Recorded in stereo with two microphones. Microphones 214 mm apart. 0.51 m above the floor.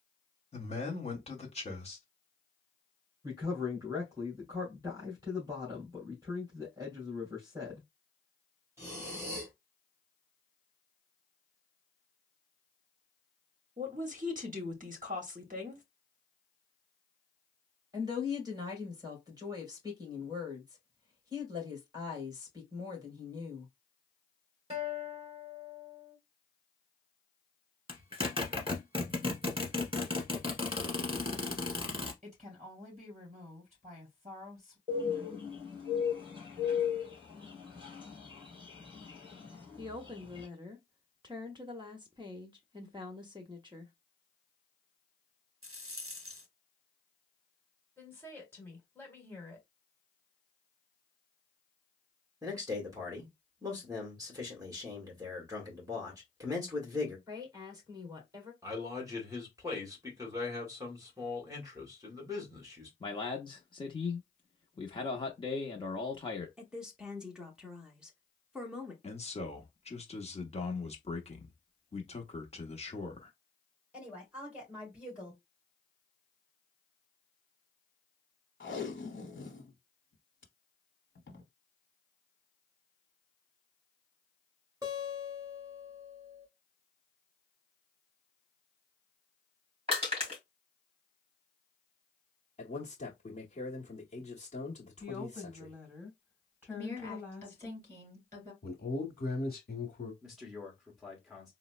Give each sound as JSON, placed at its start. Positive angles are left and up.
{"t": 0.5, "sound": "a man speaking", "side_deg": 30, "distance_m": 1.4}
{"t": 3.2, "sound": "a man speaking", "side_deg": -20, "distance_m": 2.0}
{"t": 8.8, "sound": "breathing", "side_deg": -10, "distance_m": 2.0}
{"t": 13.8, "sound": "a woman speaking", "side_deg": -40, "distance_m": 0.8}
{"t": 17.9, "sound": "a woman speaking", "side_deg": -20, "distance_m": 2.5}
{"t": 24.7, "sound": "a guitar", "side_deg": -30, "distance_m": 1.3}
{"t": 27.9, "sound": "a zipper", "side_deg": -25, "distance_m": 1.2}
{"t": 32.2, "sound": "a woman speaking", "side_deg": -35, "distance_m": 3.0}
{"t": 34.9, "sound": "a bird", "side_deg": -25, "distance_m": 2.5}
{"t": 39.8, "sound": "a woman speaking", "side_deg": -20, "distance_m": 0.8}
{"t": 45.6, "sound": "a rattle", "side_deg": -85, "distance_m": 0.7}
{"t": 48.0, "sound": "a woman speaking", "side_deg": 10, "distance_m": 1.6}
{"t": 52.4, "sound": "a man speaking", "side_deg": -15, "distance_m": 1.4}
{"t": 57.3, "sound": "a woman speaking", "side_deg": -15, "distance_m": 2.0}
{"t": 58.6, "sound": "a man speaking", "side_deg": -15, "distance_m": 1.6}
{"t": 63.0, "sound": "a man speaking", "side_deg": 20, "distance_m": 0.7}
{"t": 66.6, "sound": "a woman speaking", "side_deg": -5, "distance_m": 1.0}
{"t": 69.0, "sound": "a man speaking", "side_deg": 30, "distance_m": 0.9}
{"t": 73.9, "sound": "a woman speaking", "side_deg": -5, "distance_m": 2.5}
{"t": 78.6, "sound": "tape being pulled", "side_deg": 60, "distance_m": 0.8}
{"t": 84.8, "sound": "a guitar", "side_deg": -15, "distance_m": 1.4}
{"t": 89.9, "sound": "crushing", "side_deg": -30, "distance_m": 2.5}
{"t": 92.6, "sound": "a man speaking", "side_deg": 30, "distance_m": 1.1}
{"t": 95.0, "sound": "a woman speaking", "side_deg": -10, "distance_m": 2.5}
{"t": 96.7, "sound": "a woman speaking", "side_deg": -35, "distance_m": 3.0}
{"t": 98.6, "sound": "a man speaking", "side_deg": 50, "distance_m": 1.1}
{"t": 100.2, "sound": "a man speaking", "side_deg": 0, "distance_m": 1.2}